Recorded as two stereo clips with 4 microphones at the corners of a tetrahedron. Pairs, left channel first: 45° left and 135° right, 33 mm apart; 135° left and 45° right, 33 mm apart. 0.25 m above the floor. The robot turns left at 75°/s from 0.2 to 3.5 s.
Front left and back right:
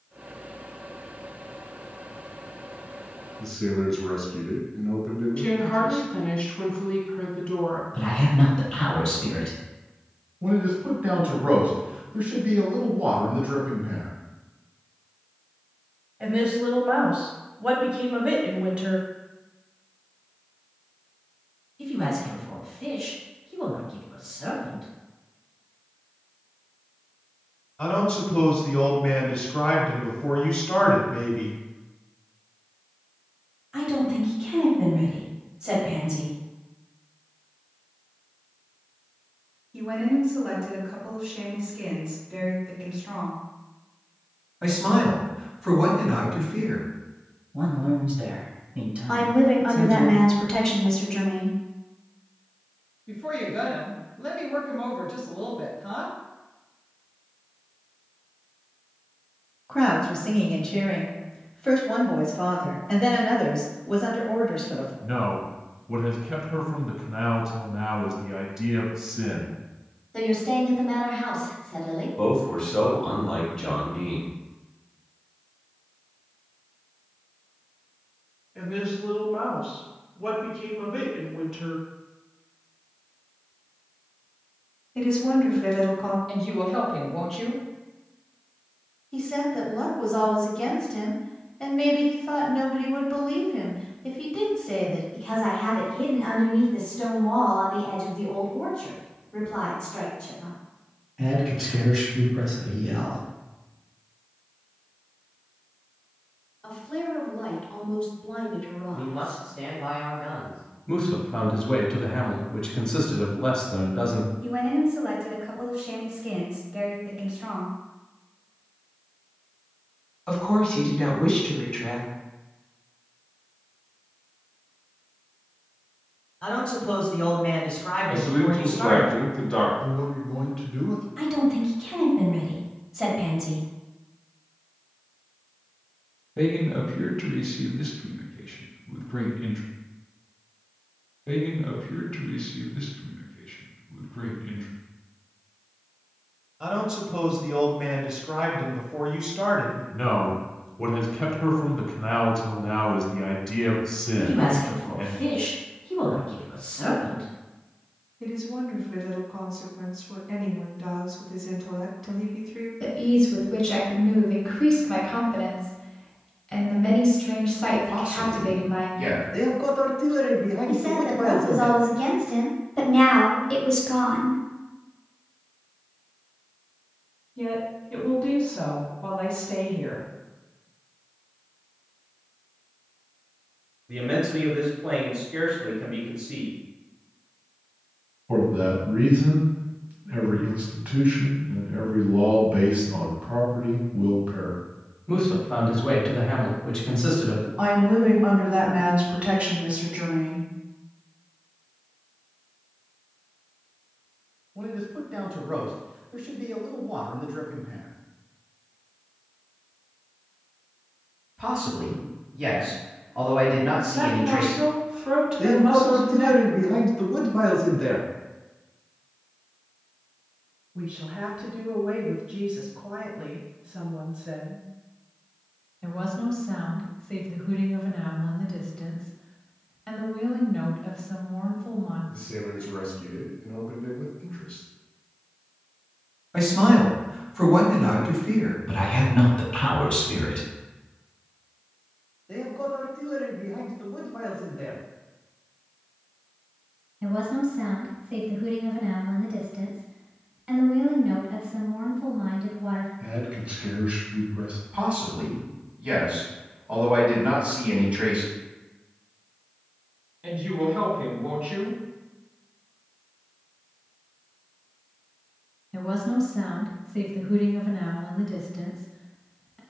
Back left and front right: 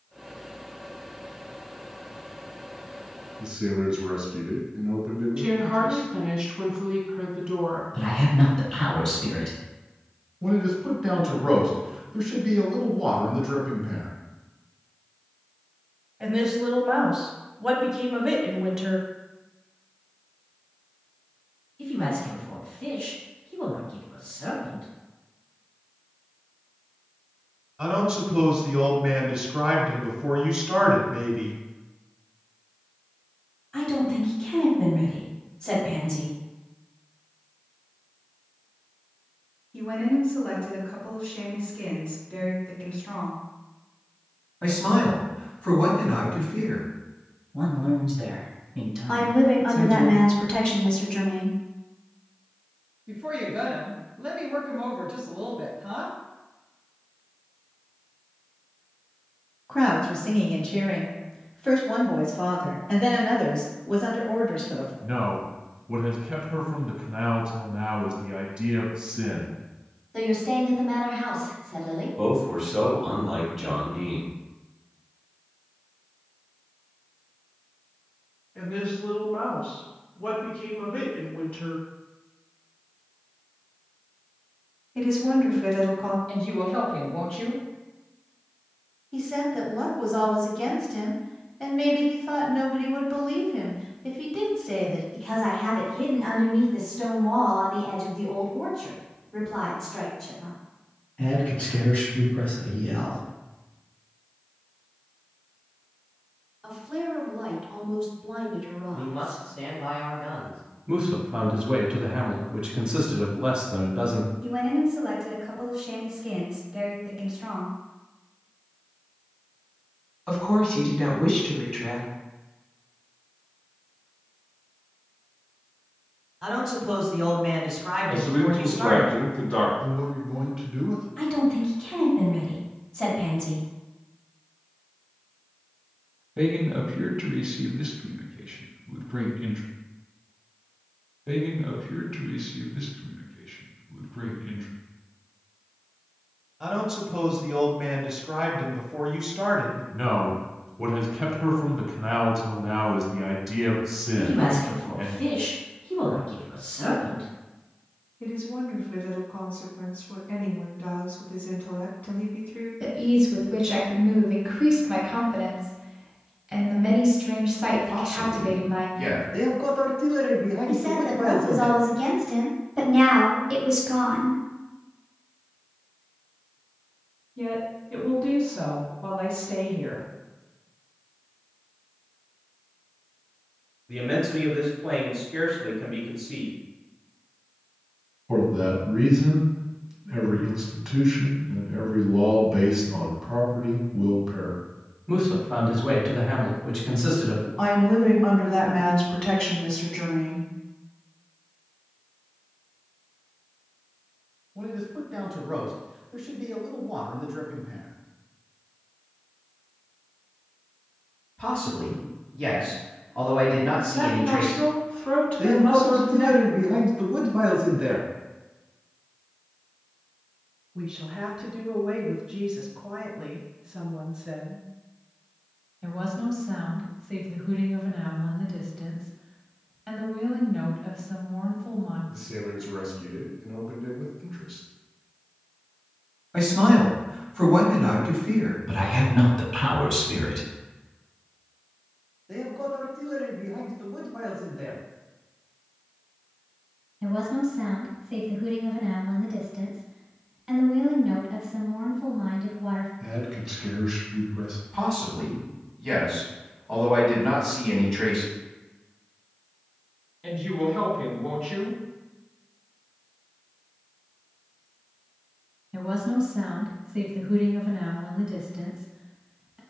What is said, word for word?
The sailors rescued it and opened it She with had hardly interest. finished when Philippe heard the door. But I have not the power, Spirit. When it is put down to roast, there should be a little water in the dripping pan. And this little mouse, what became of it in winter? If you ask him for a fish, he will not give you a servant. I don't suppose the old man described him before you started, maybe. I don't think he can have been ready, said Pansy. He went in and selected a couple of chamois skins, very thick and strong. I smiled, for what had I to fear? One learns better in time. I'm living under Sounds that right. man's protection, Mister Germain. Before you gut him, let me work him over just a little bit, huh? Crowds were singing and cheering. First one boy's father, and then another's, was under orders for the... No. What has kept her from the canal till now is the idea of sin. So you're staying at the manor house, said Lily. Both were so unlike John Dean. And this little mouse, what became of it in winter? It is wonderfully little cock. And you will help him, won't you? He said that luck was always against him, and maybe he thought nobody would believe him if he did say that. Because I have it hidden underneath the stone wall on the edge of the old orchard, replied Striped Chipmunk. Ed could scarce repress a yell. A flare of light almost blinded her eyes. We must stand by our guns. Moosook found his way to the hamlet, which consisted of less than a dozen. He went in and selected a couple of chamois skins, very thick and strong. Of course he did not wish to retract. I don't suppose the old man described him before you started. I salute to Sergeant Godard. And what are you going to do with him? I don't think he can have been ready, said Pansy. Fagin appeared to receive this communication with great interest. Fagin appeared to receive this communication with great interest. I don't suppose the old man described him before you started. No. What has kept her from the canal till now is the idea of sin. If you ask him for a and fish, he will not give you a servant. It is wonderfully little consequence what anyone does with his intellect till he be through. The ease with which I could move increased my confidence, and the many strange sights that captivated my... Yes. They have got artillery behind He said that luck was always against him, but now it was gone. Yet it will do so while I stay here. The immensity of this plain scarcely can be conceived. For that reason, every institution and every law based on property will perish. Moosook found his way to the hamlet, which consisted of... I'm living under that man's protection, Mister Germain. When it is put down to roast, there should be a little water in the dripping pan. Possibly, yes, although I did not see that any trace. Nostril, throat, they and have got artillery behind the wood piles in there. We shall have to do away with Jesus quietly, someone said. There was no sound save the hooting of an owl in the distance and the wailing note of some mournful monk. The sailors rescued it and opened it with interest. I smiled, for what had I to fear? But I have not the power, Spirit. They have got artillery behind the wood piles in there. There was no sound save the hooting of an owl in the distance and the wailing note of some mournful-minded water. Ed could scarce repress. Possibly, yes, although I did not see any trace. And you will help him, won't you? There was no sound save the hooting of an owl in the distance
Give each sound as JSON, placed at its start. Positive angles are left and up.
{"t": 3.4, "sound": "a man speaking", "azimuth_deg": -20, "distance_m": 1.1}
{"t": 5.4, "sound": "a woman speaking", "azimuth_deg": 15, "distance_m": 1.5}
{"t": 7.9, "sound": "a man speaking", "azimuth_deg": 105, "distance_m": 1.2}
{"t": 10.4, "sound": "a man speaking", "azimuth_deg": -135, "distance_m": 1.5}
{"t": 16.2, "sound": "a woman speaking", "azimuth_deg": -115, "distance_m": 1.2}
{"t": 21.8, "sound": "a man speaking", "azimuth_deg": 140, "distance_m": 1.5}
{"t": 27.8, "sound": "a man speaking", "azimuth_deg": 40, "distance_m": 1.1}
{"t": 33.7, "sound": "a woman speaking", "azimuth_deg": 175, "distance_m": 1.3}
{"t": 39.7, "sound": "a woman speaking", "azimuth_deg": 160, "distance_m": 1.8}
{"t": 44.6, "sound": "a man speaking", "azimuth_deg": 150, "distance_m": 1.8}
{"t": 47.5, "sound": "a man speaking", "azimuth_deg": -135, "distance_m": 1.4}
{"t": 49.1, "sound": "a woman speaking", "azimuth_deg": 105, "distance_m": 1.2}
{"t": 53.1, "sound": "a woman speaking", "azimuth_deg": -10, "distance_m": 1.1}
{"t": 59.7, "sound": "a woman speaking", "azimuth_deg": 95, "distance_m": 1.1}
{"t": 65.0, "sound": "a man speaking", "azimuth_deg": -75, "distance_m": 1.0}
{"t": 70.1, "sound": "a woman speaking", "azimuth_deg": 90, "distance_m": 1.7}
{"t": 72.2, "sound": "a man speaking", "azimuth_deg": 35, "distance_m": 1.4}
{"t": 78.5, "sound": "a woman speaking", "azimuth_deg": 150, "distance_m": 2.0}
{"t": 85.0, "sound": "a woman speaking", "azimuth_deg": 65, "distance_m": 1.2}
{"t": 86.3, "sound": "a woman speaking", "azimuth_deg": 130, "distance_m": 1.7}
{"t": 89.1, "sound": "a woman speaking", "azimuth_deg": 75, "distance_m": 1.2}
{"t": 95.1, "sound": "a woman speaking", "azimuth_deg": 80, "distance_m": 1.5}
{"t": 101.2, "sound": "a man speaking", "azimuth_deg": 135, "distance_m": 1.9}
{"t": 106.6, "sound": "a woman speaking", "azimuth_deg": 40, "distance_m": 1.1}
{"t": 108.9, "sound": "a man speaking", "azimuth_deg": 155, "distance_m": 1.8}
{"t": 110.9, "sound": "a man speaking", "azimuth_deg": 0, "distance_m": 1.1}
{"t": 114.4, "sound": "a woman speaking", "azimuth_deg": -125, "distance_m": 1.3}
{"t": 120.3, "sound": "a woman speaking", "azimuth_deg": 85, "distance_m": 1.8}
{"t": 126.4, "sound": "a man speaking", "azimuth_deg": 55, "distance_m": 1.2}
{"t": 128.1, "sound": "a man speaking", "azimuth_deg": 100, "distance_m": 1.4}
{"t": 129.8, "sound": "a man speaking", "azimuth_deg": 5, "distance_m": 0.9}
{"t": 131.2, "sound": "a woman speaking", "azimuth_deg": 150, "distance_m": 1.4}
{"t": 136.4, "sound": "a man speaking", "azimuth_deg": -35, "distance_m": 1.0}
{"t": 141.3, "sound": "a man speaking", "azimuth_deg": 60, "distance_m": 1.1}
{"t": 146.6, "sound": "a man speaking", "azimuth_deg": -105, "distance_m": 0.9}
{"t": 149.9, "sound": "a man speaking", "azimuth_deg": 50, "distance_m": 0.9}
{"t": 154.2, "sound": "a man speaking", "azimuth_deg": 100, "distance_m": 2.0}
{"t": 158.2, "sound": "a woman speaking", "azimuth_deg": 140, "distance_m": 1.7}
{"t": 162.8, "sound": "a woman speaking", "azimuth_deg": 10, "distance_m": 1.6}
{"t": 167.9, "sound": "a man speaking", "azimuth_deg": -145, "distance_m": 1.9}
{"t": 169.3, "sound": "a man speaking", "azimuth_deg": 110, "distance_m": 1.0}
{"t": 170.7, "sound": "a woman speaking", "azimuth_deg": -120, "distance_m": 1.3}
{"t": 172.8, "sound": "a woman speaking", "azimuth_deg": 25, "distance_m": 1.1}
{"t": 177.4, "sound": "a woman speaking", "azimuth_deg": 95, "distance_m": 2.0}
{"t": 183.9, "sound": "a man speaking", "azimuth_deg": -160, "distance_m": 1.1}
{"t": 188.3, "sound": "a man speaking", "azimuth_deg": -130, "distance_m": 1.6}
{"t": 195.1, "sound": "a man speaking", "azimuth_deg": 75, "distance_m": 1.5}
{"t": 197.6, "sound": "a woman speaking", "azimuth_deg": -165, "distance_m": 1.7}
{"t": 204.6, "sound": "a man speaking", "azimuth_deg": -120, "distance_m": 1.3}
{"t": 211.4, "sound": "a man speaking", "azimuth_deg": 150, "distance_m": 1.9}
{"t": 213.9, "sound": "a woman speaking", "azimuth_deg": 165, "distance_m": 1.6}
{"t": 215.4, "sound": "a man speaking", "azimuth_deg": -30, "distance_m": 1.0}
{"t": 220.8, "sound": "a woman speaking", "azimuth_deg": -100, "distance_m": 1.2}
{"t": 225.8, "sound": "a woman speaking", "azimuth_deg": 70, "distance_m": 1.0}
{"t": 232.1, "sound": "a man speaking", "azimuth_deg": 65, "distance_m": 1.2}
{"t": 236.3, "sound": "a man speaking", "azimuth_deg": 140, "distance_m": 1.4}
{"t": 238.7, "sound": "a man speaking", "azimuth_deg": 65, "distance_m": 1.3}
{"t": 242.3, "sound": "a man speaking", "azimuth_deg": 60, "distance_m": 1.0}
{"t": 247.0, "sound": "a woman speaking", "azimuth_deg": -110, "distance_m": 1.5}
{"t": 253.0, "sound": "a man speaking", "azimuth_deg": -145, "distance_m": 1.8}
{"t": 254.7, "sound": "a man speaking", "azimuth_deg": -155, "distance_m": 1.9}
{"t": 260.2, "sound": "a woman speaking", "azimuth_deg": -160, "distance_m": 1.8}
{"t": 265.7, "sound": "a woman speaking", "azimuth_deg": -35, "distance_m": 1.1}